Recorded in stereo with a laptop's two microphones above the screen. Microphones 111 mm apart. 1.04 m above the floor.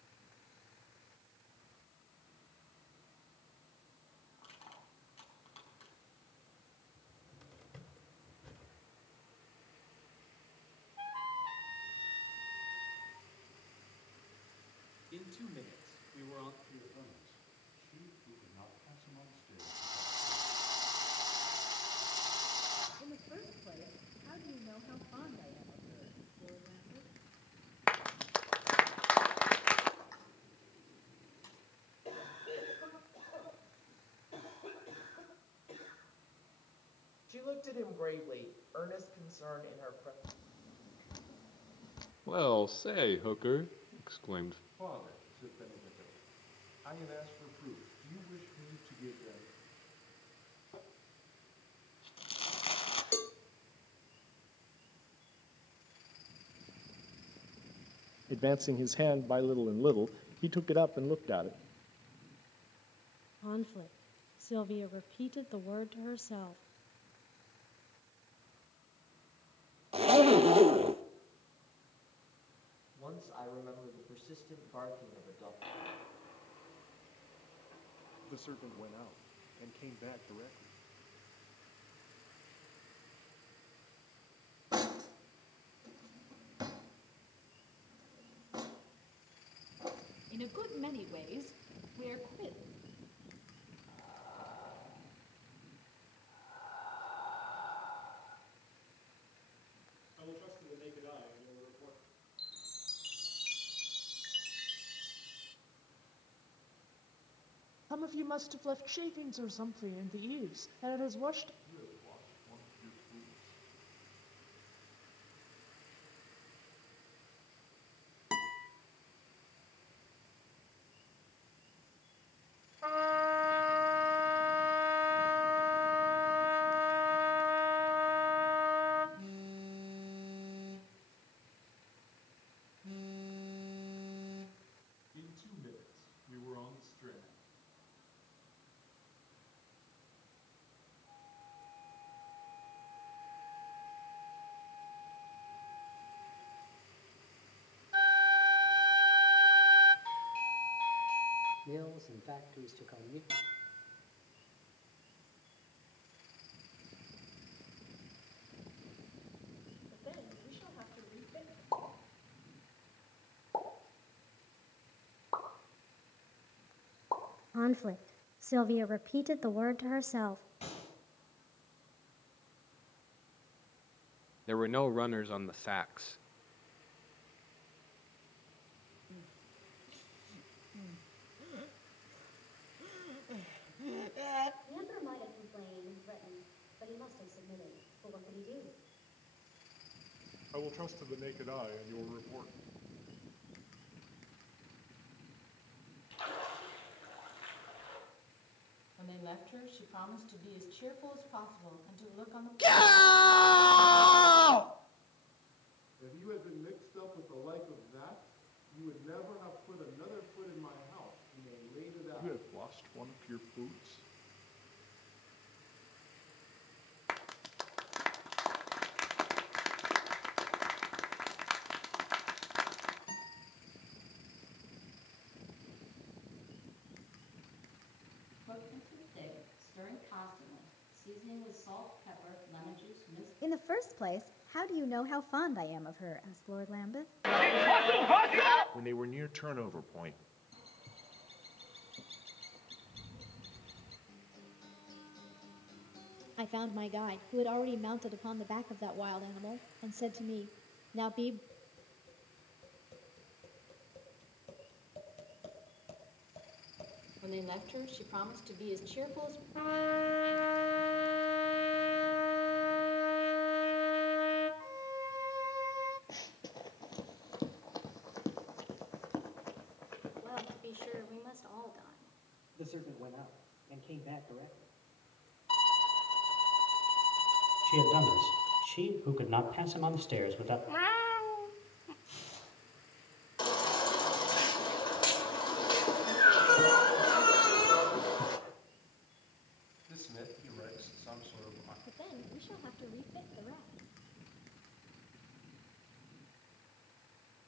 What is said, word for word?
In two minutes, we were on. Dear Ernest, she who could not pass him on stage without. In the first place, how do you know how fond I am of her, Lord Lambeth? She looked at him gravely, earnest concern in her presence. Well, say, Hooker, exclaimed Father, said Benedetto, I have asked for proofs. Do you wish me to give them? Advancing his hand by little and little, he took it up and looked at it. Conflict. Sylvia repeated the word to herself. Once I remember the persistent barking of a dog. The servant went out and came back directly. In a good many ways, we're quits. I will trust to the naked eye in your report. Some of you must have left shavings or something in the eaves, and it has washed. You have washed one of your boots. In two minutes, we were on the Strand. Mills and factories took on new. But then we shall have to refit. Conflict. Sylvia repeated the word to herself. There were no runners on the sacks. The Emperor might have complained and threatened, but he must have submitted. But what could he do? I will trust to the naked eye in your report. When they left her, she promised to be as cheerful as possible and to look on the... If you had been mixed up with the like of that, you would never have put another foot in my house when they laid it out. You have lost one of your boots. Cook until thick, stirring constantly, seasoning with salt, pepper, lemon juice, minced... In the first place, how do you know how fond I am of her? Asked Lord Lambeth. When they were near turnover point. I found my guide, who had already mounted upon the back of that wild animal, and said to me, now be... When they left her, she promised to be as cheerful as... Well, to be sure, we must all dine. The servant went out and came back directly. She had done this. She who could not pass him on the stairs without... The smith erects some sort of... But then we shall have to refit the rack.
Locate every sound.
4.4 s crushing: 70° left (ahead or behind), 5.5 m
7.0 s a cupboard door: 5° left (ahead or behind), 2.5 m
11.0 s a trumpet: 45° right (ahead or behind), 5 m
15.1 s a man speaking: 5° right (ahead or behind), 2.5 m
16.6 s a man speaking: 75° left (ahead or behind), 6.5 m
19.6 s a drill: 35° right (ahead or behind), 5.5 m
23.0 s a woman speaking: centre (ahead or behind), 1.7 m
27.9 s a clap: 10° left (ahead or behind), 0.7 m
30.0 s a pop: 30° left (ahead or behind), 7 m
32.0 s a cough: 80° left, 3.5 m
37.3 s a woman speaking: 25° left (ahead or behind), 5 m
40.2 s dripping: 40° left (ahead or behind), 0.5 m
42.3 s a man speaking: 45° left (ahead or behind), 0.7 m
44.8 s a man speaking: 5° left (ahead or behind), 7.5 m
50.7 s crumpling: 60° left (ahead or behind), 1.5 m
53.1 s a cowbell: 20° left (ahead or behind), 0.6 m
58.3 s a man speaking: 35° right (ahead or behind), 0.6 m
63.4 s a woman speaking: 60° left (ahead or behind), 0.8 m
69.9 s a zipper: 65° right (ahead or behind), 0.9 m
73.0 s a man speaking: 10° left (ahead or behind), 8.5 m
75.6 s a dropped coin: 55° left (ahead or behind), 3.5 m
78.3 s a man speaking: 55° left (ahead or behind), 1.4 m
84.7 s cutlery clinking: 40° right (ahead or behind), 0.9 m
90.3 s a woman speaking: 75° right (ahead or behind), 2 m
93.9 s breathing: 55° left (ahead or behind), 3 m
100.2 s a man speaking: 75° left (ahead or behind), 10 m
102.4 s a chime: 5° right (ahead or behind), 1.7 m
107.9 s a woman speaking: 35° right (ahead or behind), 0.8 m
111.6 s a man speaking: 40° left (ahead or behind), 7 m
118.3 s a guitar: 10° right (ahead or behind), 2 m
122.8 s a trumpet: 20° right (ahead or behind), 1.6 m
129.2 s a phone buzzing: 55° right (ahead or behind), 1.7 m
135.1 s a man speaking: 35° left (ahead or behind), 8 m
141.1 s a flute: 80° left, 5 m
147.9 s a flute: 40° right (ahead or behind), 0.6 m
150.1 s a doorbell: 10° left (ahead or behind), 4 m
151.7 s a man speaking: 35° right (ahead or behind), 3 m
153.3 s dishes clattering: 55° right (ahead or behind), 1.1 m
159.9 s a woman speaking: 40° left (ahead or behind), 4.5 m
161.7 s a pop: 50° left (ahead or behind), 3 m
167.5 s a woman speaking: 25° right (ahead or behind), 0.9 m
170.6 s a gunshot: 75° left (ahead or behind), 4.5 m
174.5 s a man speaking: 10° left (ahead or behind), 0.5 m
179.1 s crying: 85° right, 1.0 m
184.6 s a woman speaking: 35° left (ahead or behind), 5 m
190.5 s a man speaking: 30° right (ahead or behind), 1.2 m
196.1 s a splash: 55° left (ahead or behind), 9.5 m
199.0 s a woman speaking: 55° left (ahead or behind), 5.5 m
202.6 s a scream: 45° left (ahead or behind), 0.9 m
206.0 s a man speaking: 30° left (ahead or behind), 8.5 m
212.1 s a man speaking: centre (ahead or behind), 1.1 m
217.1 s a clap: centre (ahead or behind), 1.4 m
223.1 s a guitar: 50° left (ahead or behind), 4.5 m
228.5 s a woman speaking: 70° left (ahead or behind), 9.5 m
233.4 s a woman speaking: 30° left (ahead or behind), 0.8 m
237.2 s a shout: centre (ahead or behind), 1.7 m
238.7 s a man speaking: 5° right (ahead or behind), 1.0 m
240.5 s a bird: 70° right (ahead or behind), 1.1 m
244.1 s a guitar: 35° left (ahead or behind), 6.5 m
246.4 s a woman speaking: 70° right (ahead or behind), 1.1 m
251.5 s tapping: 75° left (ahead or behind), 4.5 m
257.2 s a woman speaking: 65° right (ahead or behind), 3 m
259.6 s a trumpet: 70° left (ahead or behind), 2.0 m
264.6 s a violin: 30° right (ahead or behind), 0.6 m
266.1 s running footsteps: 35° left (ahead or behind), 1.2 m; by 271.1 s 20° left (ahead or behind), 5 m
270.2 s a woman speaking: 20° right (ahead or behind), 3.5 m
272.6 s a man speaking: 75° right (ahead or behind), 3 m
275.5 s a violin: 55° left (ahead or behind), 1.3 m
277.7 s a man speaking: 85° right, 3 m
280.7 s a cat meowing: 20° left (ahead or behind), 0.7 m
282.0 s tearing paper: 80° left, 8 m
283.4 s a baby crying: 45° left (ahead or behind), 2 m
289.9 s a man speaking: 15° left (ahead or behind), 6.5 m
291.9 s a woman speaking: 45° left (ahead or behind), 1.3 m